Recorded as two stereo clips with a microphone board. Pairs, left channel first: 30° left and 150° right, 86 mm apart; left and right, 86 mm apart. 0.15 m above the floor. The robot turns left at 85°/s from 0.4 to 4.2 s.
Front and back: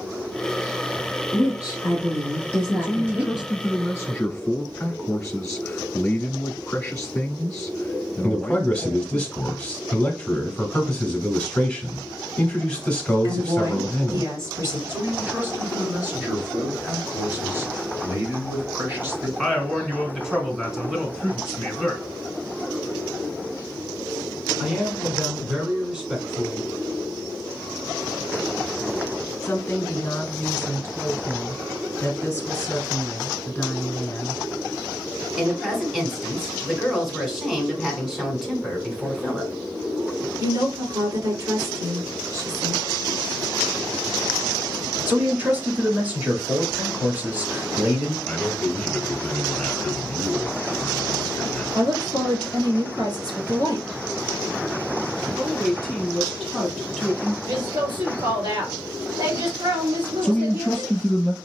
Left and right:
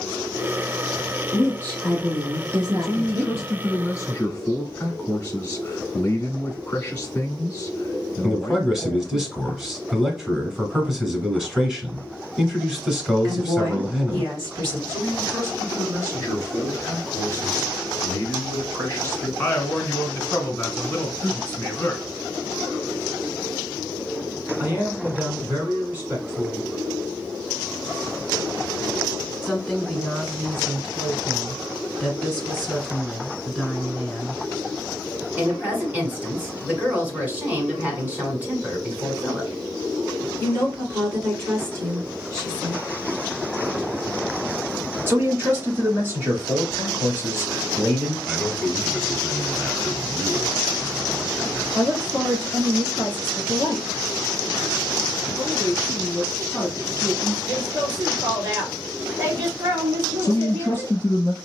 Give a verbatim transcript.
which, I believe, is not trusted to the messenger four pack horses laden with precious things. In the progress of his discourse, the lecturer, for purposes of illustration, introduced the skulls of several animals. Yes, precisely. Trusted to the messenger four pack horses laden with precious things. I warn you of the trouble that a little prudence may lurk. I am, madame, very respectfully. Something beyond reason told me that this was certainly the dying man. In the present instance, the girls were ashamed of having shown temper before Philip. You know, Papa, that I trust you, she said. So he entrusted to the messenger four pack horses laden. I don't believe it was anyone after the mule. I look forward to any new prizes for delight. The only team was charged with getting. They're still soon called out. They've just thrown this little. So he entrusted to the messenger.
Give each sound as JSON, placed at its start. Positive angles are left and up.
{"t": 1.3, "sound": "a woman speaking", "azimuth_deg": 70, "distance_m": 1.5}
{"t": 2.8, "sound": "a man speaking", "azimuth_deg": -175, "distance_m": 1.2}
{"t": 8.2, "sound": "a man speaking", "azimuth_deg": -10, "distance_m": 1.2}
{"t": 13.2, "sound": "a woman speaking", "azimuth_deg": -125, "distance_m": 2.5}
{"t": 14.9, "sound": "a man speaking", "azimuth_deg": -115, "distance_m": 1.9}
{"t": 19.4, "sound": "a man speaking", "azimuth_deg": 130, "distance_m": 1.4}
{"t": 24.6, "sound": "a man speaking", "azimuth_deg": -80, "distance_m": 1.3}
{"t": 29.4, "sound": "a woman speaking", "azimuth_deg": -10, "distance_m": 1.4}
{"t": 35.4, "sound": "a woman speaking", "azimuth_deg": -65, "distance_m": 1.4}
{"t": 40.4, "sound": "a woman speaking", "azimuth_deg": -135, "distance_m": 2.0}
{"t": 45.1, "sound": "a man speaking", "azimuth_deg": -105, "distance_m": 1.5}
{"t": 48.3, "sound": "a man speaking", "azimuth_deg": -20, "distance_m": 1.4}
{"t": 51.8, "sound": "a woman speaking", "azimuth_deg": -125, "distance_m": 3.0}
{"t": 55.3, "sound": "a woman speaking", "azimuth_deg": 115, "distance_m": 1.4}
{"t": 57.5, "sound": "a woman speaking", "azimuth_deg": -145, "distance_m": 2.0}
{"t": 60.2, "sound": "a man speaking", "azimuth_deg": 100, "distance_m": 1.9}